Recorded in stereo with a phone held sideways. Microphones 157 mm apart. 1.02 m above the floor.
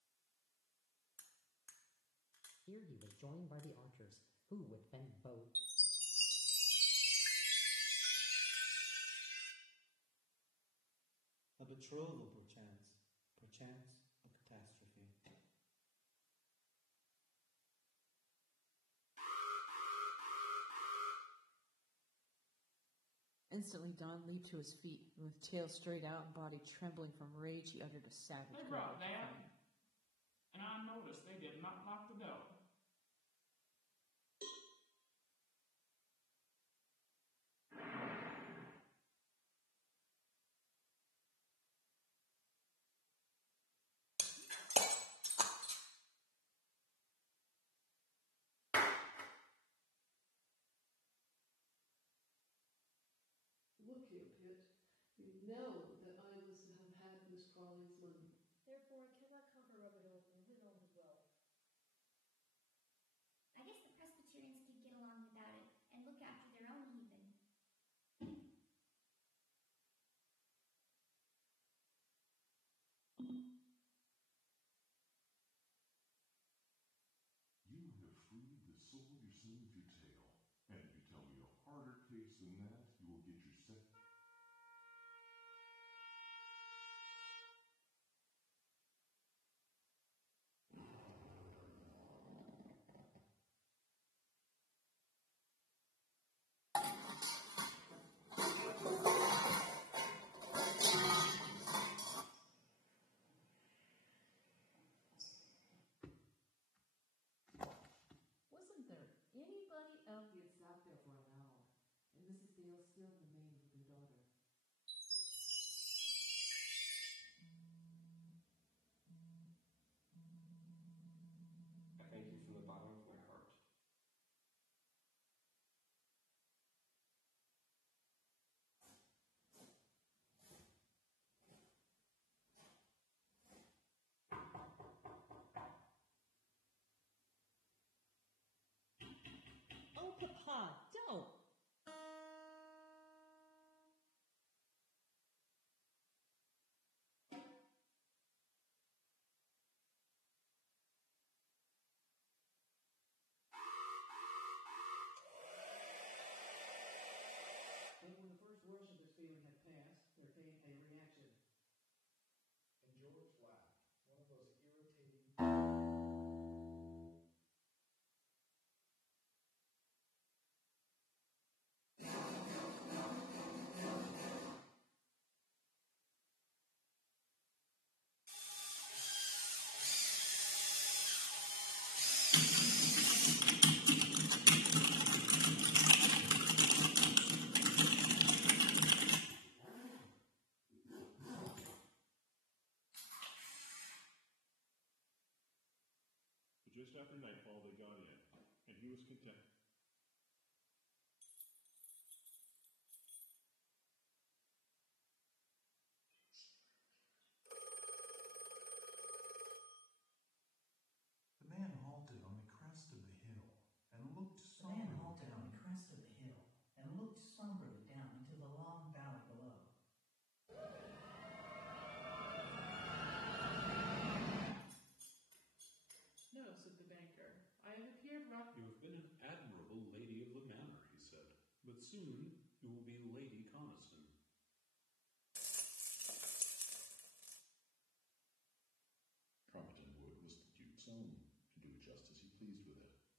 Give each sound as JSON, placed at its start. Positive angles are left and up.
{"t": 1.2, "sound": "cutlery clinking", "side_deg": 15, "distance_m": 1.3}
{"t": 2.7, "sound": "a man speaking", "side_deg": 35, "distance_m": 0.7}
{"t": 5.5, "sound": "a chime", "side_deg": 15, "distance_m": 1.1}
{"t": 11.6, "sound": "a man speaking", "side_deg": -50, "distance_m": 1.5}
{"t": 15.2, "sound": "a microwave", "side_deg": 50, "distance_m": 1.4}
{"t": 19.2, "sound": "an alarm", "side_deg": -50, "distance_m": 2.5}
{"t": 23.5, "sound": "a woman speaking", "side_deg": -25, "distance_m": 0.6}
{"t": 28.5, "sound": "a woman speaking", "side_deg": 40, "distance_m": 2.0}
{"t": 34.4, "sound": "a cowbell", "side_deg": -75, "distance_m": 1.9}
{"t": 37.7, "sound": "a whoosh", "side_deg": -15, "distance_m": 1.1}
{"t": 44.2, "sound": "breaking glass", "side_deg": -45, "distance_m": 1.0}
{"t": 48.7, "sound": "a clap", "side_deg": 10, "distance_m": 2.0}
{"t": 53.8, "sound": "a woman speaking", "side_deg": -60, "distance_m": 2.5}
{"t": 58.7, "sound": "a man speaking", "side_deg": -60, "distance_m": 2.0}
{"t": 63.5, "sound": "a woman speaking", "side_deg": -70, "distance_m": 2.5}
{"t": 68.2, "sound": "a whoosh", "side_deg": -55, "distance_m": 4.0}
{"t": 73.2, "sound": "a ringtone", "side_deg": -40, "distance_m": 1.5}
{"t": 77.7, "sound": "a man speaking", "side_deg": -10, "distance_m": 2.0}
{"t": 83.9, "sound": "a trumpet", "side_deg": -40, "distance_m": 5.0}
{"t": 90.7, "sound": "a zipper", "side_deg": -65, "distance_m": 1.4}
{"t": 96.8, "sound": "dishes clattering", "side_deg": -25, "distance_m": 0.6}
{"t": 102.3, "sound": "a bird", "side_deg": -60, "distance_m": 6.0}
{"t": 106.0, "sound": "a thud", "side_deg": 5, "distance_m": 0.9}
{"t": 108.5, "sound": "a woman speaking", "side_deg": 0, "distance_m": 1.3}
{"t": 110.3, "sound": "a woman speaking", "side_deg": -10, "distance_m": 3.0}
{"t": 114.9, "sound": "a chime", "side_deg": -40, "distance_m": 5.0}
{"t": 117.2, "sound": "a phone buzzing", "side_deg": -45, "distance_m": 3.0}
{"t": 122.0, "sound": "a man speaking", "side_deg": -50, "distance_m": 2.5}
{"t": 128.8, "sound": "footsteps", "side_deg": -15, "distance_m": 4.0}
{"t": 134.3, "sound": "knocking", "side_deg": -60, "distance_m": 1.9}
{"t": 140.0, "sound": "a woman speaking", "side_deg": -50, "distance_m": 0.6}
{"t": 141.9, "sound": "a guitar", "side_deg": 0, "distance_m": 2.0}
{"t": 147.3, "sound": "a snare drum", "side_deg": -40, "distance_m": 3.0}
{"t": 153.5, "sound": "an alarm", "side_deg": 5, "distance_m": 3.5}
{"t": 155.2, "sound": "a hair dryer", "side_deg": -55, "distance_m": 1.1}
{"t": 158.0, "sound": "a man speaking", "side_deg": -45, "distance_m": 1.8}
{"t": 162.8, "sound": "a man speaking", "side_deg": -75, "distance_m": 4.5}
{"t": 165.4, "sound": "a guitar", "side_deg": -20, "distance_m": 3.5}
{"t": 172.0, "sound": "sawing", "side_deg": -80, "distance_m": 4.0}
{"t": 178.3, "sound": "a drill", "side_deg": -80, "distance_m": 3.5}
{"t": 182.3, "sound": "typing on a keyboard", "side_deg": -25, "distance_m": 0.8}
{"t": 189.3, "sound": "a zipper", "side_deg": -20, "distance_m": 4.0}
{"t": 192.9, "sound": "a camera shutter", "side_deg": -85, "distance_m": 4.5}
{"t": 196.7, "sound": "a man speaking", "side_deg": -45, "distance_m": 1.2}
{"t": 198.3, "sound": "a snare drum", "side_deg": -45, "distance_m": 5.5}
{"t": 201.2, "sound": "keys jangling", "side_deg": -40, "distance_m": 1.1}
{"t": 206.1, "sound": "a bird", "side_deg": -25, "distance_m": 2.5}
{"t": 207.4, "sound": "a phone ringing", "side_deg": -80, "distance_m": 0.7}
{"t": 211.4, "sound": "a man speaking", "side_deg": -20, "distance_m": 3.5}
{"t": 214.6, "sound": "a man speaking", "side_deg": -55, "distance_m": 5.5}
{"t": 220.5, "sound": "a scream", "side_deg": -30, "distance_m": 4.5}
{"t": 224.6, "sound": "scissors", "side_deg": -30, "distance_m": 5.5}
{"t": 226.3, "sound": "a woman speaking", "side_deg": -75, "distance_m": 2.5}
{"t": 228.5, "sound": "a man speaking", "side_deg": -65, "distance_m": 1.8}
{"t": 235.3, "sound": "a rattle", "side_deg": -10, "distance_m": 0.8}
{"t": 239.5, "sound": "a man speaking", "side_deg": -75, "distance_m": 1.9}